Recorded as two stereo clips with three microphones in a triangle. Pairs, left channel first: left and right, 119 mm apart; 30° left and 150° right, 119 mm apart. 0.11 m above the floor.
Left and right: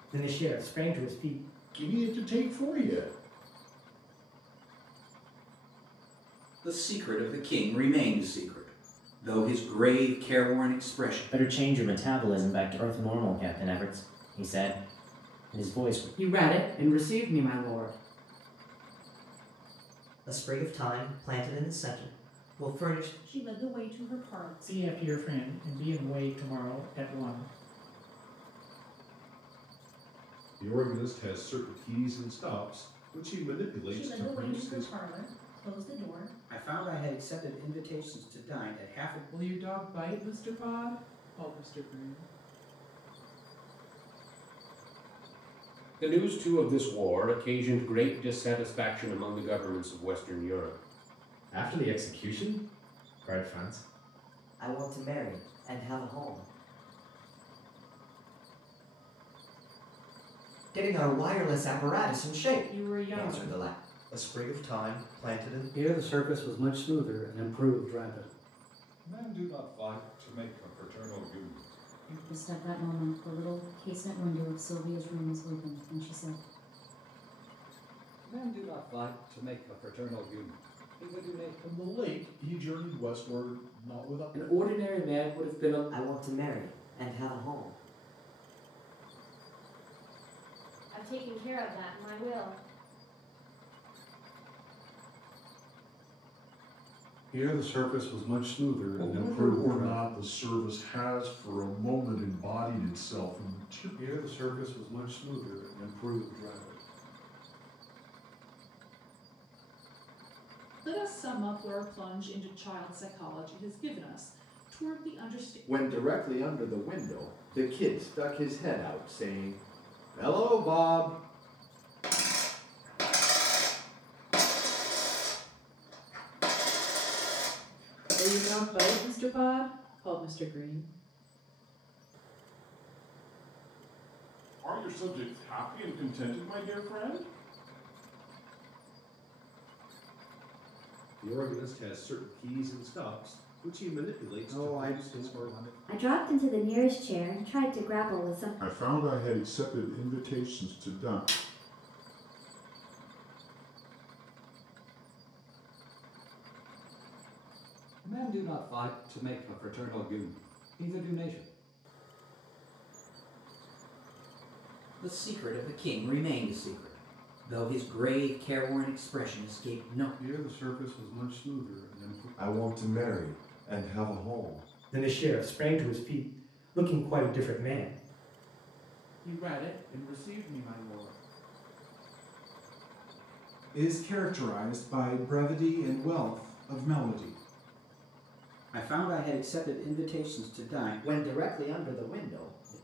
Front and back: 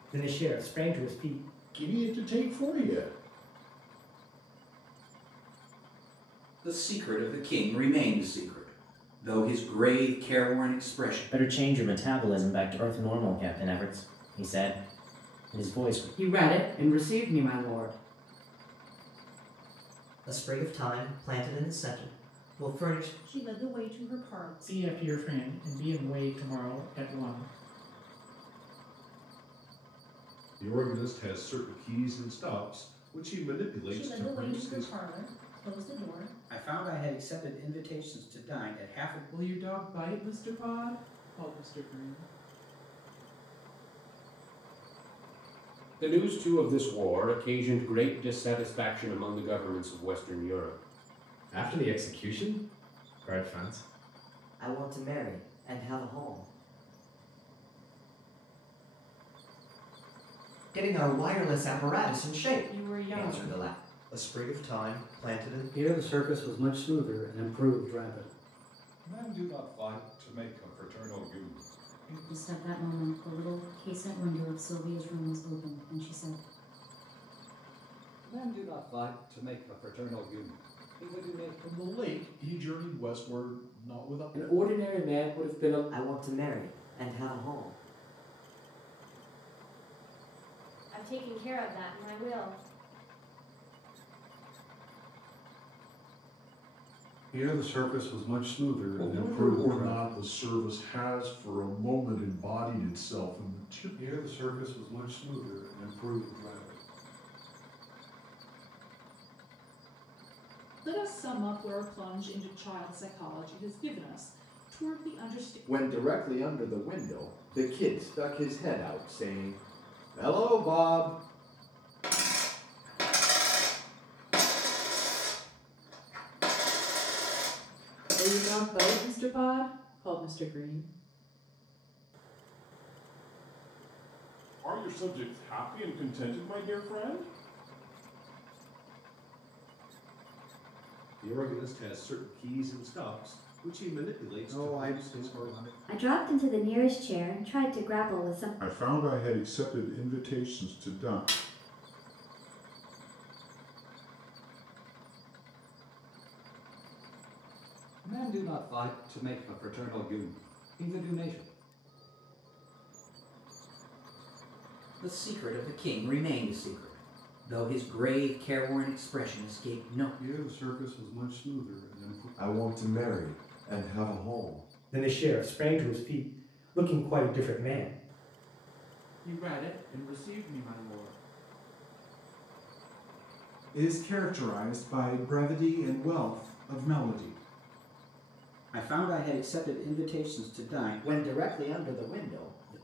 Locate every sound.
0.1 s a man speaking: 120° left, 1.4 m
1.7 s a man speaking: 170° right, 1.3 m
6.6 s a man speaking: straight behind, 1.7 m
11.3 s a man speaking: 60° left, 1.1 m
16.2 s a woman speaking: 140° left, 1.5 m
20.3 s a man speaking: 130° right, 1.2 m
23.2 s a woman speaking: 65° left, 1.1 m
24.6 s a man speaking: 130° left, 1.7 m
30.6 s a man speaking: 105° left, 1.9 m
33.9 s a woman speaking: 155° left, 2.0 m
36.5 s a man speaking: 135° left, 1.6 m
39.3 s a woman speaking: 30° left, 1.1 m
46.0 s a man speaking: 175° left, 1.5 m
51.5 s a man speaking: 115° left, 1.9 m
54.6 s a man speaking: 140° left, 1.9 m
60.7 s a man speaking: 90° right, 1.1 m
62.7 s a woman speaking: 50° left, 1.2 m
64.1 s a man speaking: 65° left, 1.5 m
65.7 s a man speaking: 150° left, 1.4 m
69.0 s a man speaking: 140° left, 1.7 m
72.3 s a woman speaking: 125° left, 1.3 m
78.2 s a man speaking: 175° left, 1.4 m
81.6 s a man speaking: 95° left, 1.7 m
84.3 s a man speaking: 165° right, 1.5 m
85.9 s a man speaking: 135° left, 1.5 m
90.9 s a woman speaking: 105° left, 1.6 m
97.3 s a man speaking: 90° left, 1.8 m
99.0 s a man speaking: 80° left, 1.9 m
104.0 s a man speaking: 170° left, 2.0 m
110.8 s a woman speaking: 45° left, 1.7 m
115.7 s a man speaking: 5° left, 1.8 m
122.0 s a dropped coin: 150° left, 0.7 m
128.2 s a woman speaking: 50° left, 1.7 m
134.6 s a man speaking: 165° right, 1.5 m
141.2 s a man speaking: 115° left, 1.5 m
144.5 s a man speaking: 40° right, 1.2 m
145.9 s a woman speaking: 55° right, 1.3 m
148.6 s a man speaking: 85° right, 1.3 m
151.3 s a snare drum: 105° left, 0.9 m
158.0 s a man speaking: 135° left, 1.4 m
165.0 s a man speaking: 65° right, 1.4 m
170.2 s a man speaking: 30° left, 1.3 m
172.4 s a man speaking: 25° left, 1.1 m
174.9 s a man speaking: straight behind, 1.2 m
179.2 s a woman speaking: 130° left, 1.4 m
183.7 s a man speaking: 10° right, 1.3 m
188.7 s a man speaking: 125° right, 1.5 m
191.0 s a man speaking: 150° left, 1.4 m